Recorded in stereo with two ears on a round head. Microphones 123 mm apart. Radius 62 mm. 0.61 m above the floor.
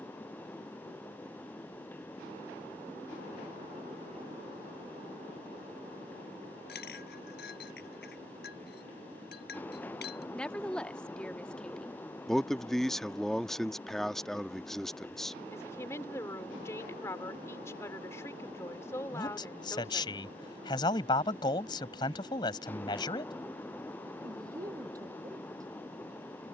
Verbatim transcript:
Nevertheless, dear Miss Katie. Both of these have long since passed out of existence. As he came into the room, Jane and Robert each uttered a shriek of joy so loud what? and so said sudden. she. Has Ali Baba gold so plentiful as to measure it?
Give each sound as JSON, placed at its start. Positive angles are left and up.
{"t": 6.7, "sound": "a clink", "side_deg": 85}
{"t": 10.3, "sound": "a woman speaking", "side_deg": 10}
{"t": 12.3, "sound": "a man speaking", "side_deg": 5}
{"t": 15.5, "sound": "a woman speaking", "side_deg": 20}
{"t": 19.1, "sound": "a man speaking", "side_deg": 30}
{"t": 24.2, "sound": "a woman speaking", "side_deg": -25}